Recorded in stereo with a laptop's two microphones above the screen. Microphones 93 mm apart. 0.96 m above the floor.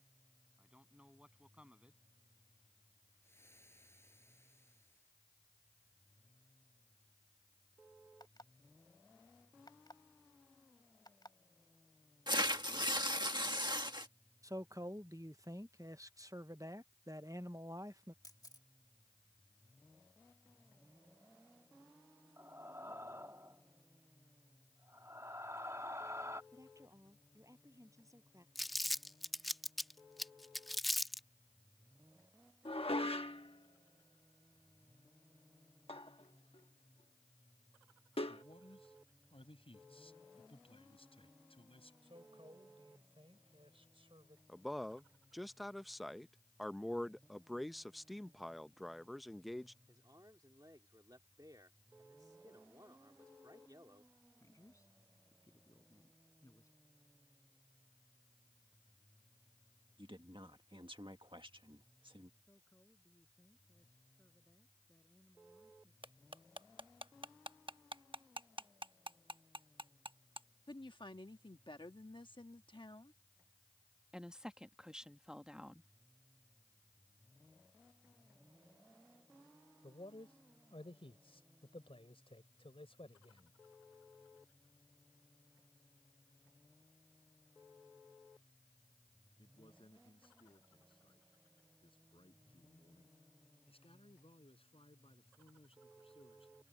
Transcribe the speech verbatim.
I don't know what will come of it. So cold, do you think, asked Servadac, that animal life... But after all, your apprehensions are correct. What are the heats that the players take till they... So cold, do you think, asked Servadac. Above, just out of sight, are moored a brace of steam pile drivers engaged. His arms and legs were left bare, and the skin of one arm was bright yellow. Rangers? Repeated the old man in a whisper. You did not answer my question. Sitting. So cold, do you think, asked Servadac, that animal life... Couldn't you find anything better than this in the town? And a second cushion fell down. The waters are the heats that the players take till they sweat again. It was an inspiriting sight, this bright June morning. A scattering volley was fired by the foremost of the pursuers.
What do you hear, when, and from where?
0.6 s a man speaking: 10° right (ahead or behind)
3.2 s frying: 25° left (ahead or behind)
8.2 s an alarm clock: 50° left (ahead or behind)
12.3 s tearing paper: 55° right (ahead or behind)
14.4 s a man speaking: 35° right (ahead or behind)
18.2 s a camera shutter: 45° left (ahead or behind)
22.4 s breathing: 30° right (ahead or behind)
26.5 s a woman speaking: 35° right (ahead or behind)
28.6 s crumpling: centre (ahead or behind)
32.6 s dishes clattering: 85° left
38.3 s a man speaking: 75° left (ahead or behind)
42.0 s a man speaking: 75° right (ahead or behind)
44.5 s a man speaking: centre (ahead or behind)
49.9 s a man speaking: 45° right (ahead or behind)
54.4 s a man speaking: 35° left (ahead or behind)
60.0 s a woman speaking: 65° right (ahead or behind)
62.4 s a man speaking: 20° left (ahead or behind)
66.0 s cutlery clinking: 65° right (ahead or behind)
70.7 s a woman speaking: 60° left (ahead or behind)
74.1 s a woman speaking: 5° right (ahead or behind)
79.8 s a man speaking: 80° left
89.4 s a man speaking: 65° left (ahead or behind)
93.7 s a man speaking: 85° left